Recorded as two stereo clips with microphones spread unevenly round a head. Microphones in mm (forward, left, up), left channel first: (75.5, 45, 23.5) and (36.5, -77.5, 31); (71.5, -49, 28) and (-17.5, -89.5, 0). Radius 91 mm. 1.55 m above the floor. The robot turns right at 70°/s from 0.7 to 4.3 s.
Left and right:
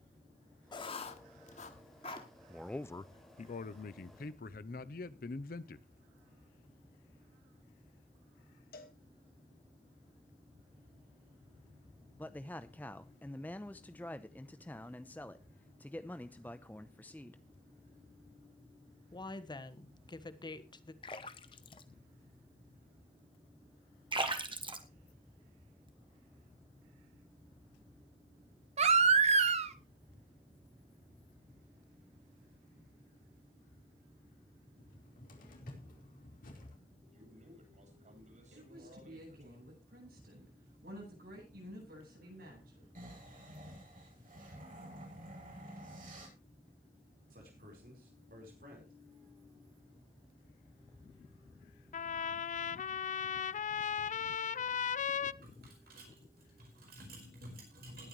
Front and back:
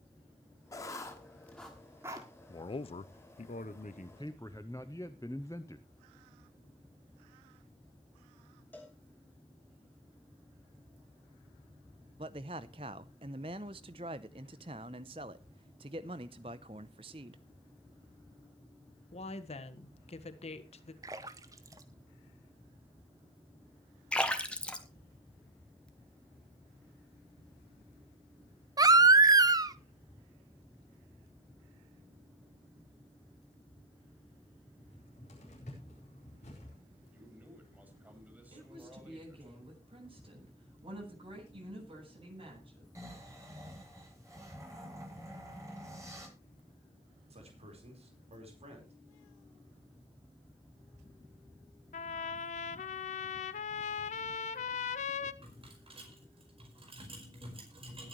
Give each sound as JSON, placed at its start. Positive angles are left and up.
{"t": 0.7, "sound": "writing", "azimuth_deg": 30, "distance_m": 1.3}
{"t": 2.5, "sound": "a man speaking", "azimuth_deg": -25, "distance_m": 0.7}
{"t": 8.7, "sound": "a cowbell", "azimuth_deg": 100, "distance_m": 1.2}
{"t": 12.2, "sound": "a man speaking", "azimuth_deg": 155, "distance_m": 0.6}
{"t": 19.1, "sound": "a woman speaking", "azimuth_deg": 15, "distance_m": 1.5}
{"t": 21.0, "sound": "a splash", "azimuth_deg": 130, "distance_m": 0.5}
{"t": 24.1, "sound": "a splash", "azimuth_deg": -55, "distance_m": 2.0}
{"t": 28.8, "sound": "a baby crying", "azimuth_deg": -100, "distance_m": 1.0}
{"t": 34.8, "sound": "a cupboard door", "azimuth_deg": 70, "distance_m": 4.5}
{"t": 37.1, "sound": "a man speaking", "azimuth_deg": -80, "distance_m": 9.0}
{"t": 38.5, "sound": "a woman speaking", "azimuth_deg": -125, "distance_m": 10.0}
{"t": 43.0, "sound": "snoring", "azimuth_deg": -95, "distance_m": 7.5}
{"t": 47.3, "sound": "a man speaking", "azimuth_deg": -145, "distance_m": 4.5}
{"t": 51.9, "sound": "a trumpet", "azimuth_deg": 50, "distance_m": 0.5}
{"t": 55.4, "sound": "a rattle", "azimuth_deg": -125, "distance_m": 5.0}